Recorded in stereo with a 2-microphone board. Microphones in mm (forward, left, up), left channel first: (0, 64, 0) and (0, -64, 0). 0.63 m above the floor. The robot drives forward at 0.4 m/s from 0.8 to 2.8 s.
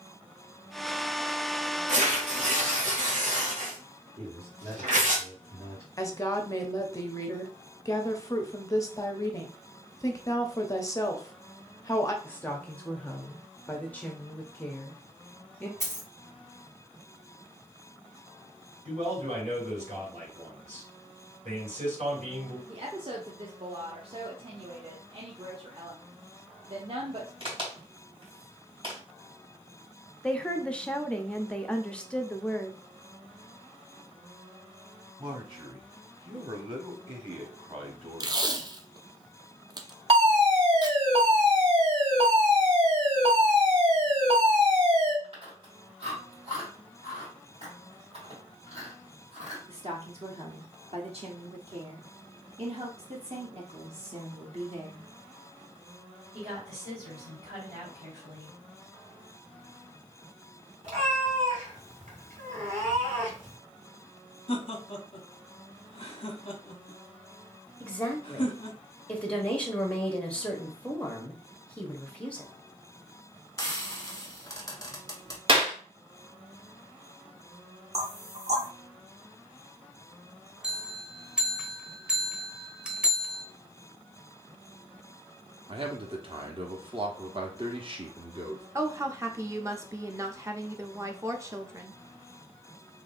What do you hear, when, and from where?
1.9 s tearing paper: 75° right (ahead or behind), 1.6 m; by 5.2 s 90° right, 1.5 m
4.2 s a man speaking: 50° right (ahead or behind), 2 m
6.0 s a woman speaking: 25° left (ahead or behind), 0.7 m
12.2 s a woman speaking: 10° left (ahead or behind), 0.8 m
15.8 s a dropped coin: 70° right (ahead or behind), 2.5 m
18.9 s a man speaking: 70° right (ahead or behind), 3 m
22.7 s a woman speaking: 45° right (ahead or behind), 0.9 m
27.4 s a crack: 45° right (ahead or behind), 2.5 m
30.2 s a woman speaking: 10° left (ahead or behind), 0.6 m
35.2 s a man speaking: 40° right (ahead or behind), 1.2 m
38.2 s tape being pulled: 30° right (ahead or behind), 0.6 m
40.1 s a fire alarm: 50° right (ahead or behind), 2.5 m
45.2 s chewing: 55° right (ahead or behind), 2.5 m
49.7 s a woman speaking: 55° right (ahead or behind), 1.3 m
56.3 s a woman speaking: 55° right (ahead or behind), 2.5 m
60.8 s a cat meowing: 85° right, 3 m
64.5 s laughter: 45° left (ahead or behind), 0.8 m
67.8 s a woman speaking: 10° left (ahead or behind), 1.0 m
73.6 s frying: 25° left (ahead or behind), 0.9 m
75.5 s a clap: 45° right (ahead or behind), 1.4 m
77.9 s knocking: 55° right (ahead or behind), 1.2 m
80.6 s a bell: 5° right (ahead or behind), 0.7 m
85.7 s a man speaking: 45° right (ahead or behind), 1.0 m
88.8 s a woman speaking: 25° right (ahead or behind), 0.5 m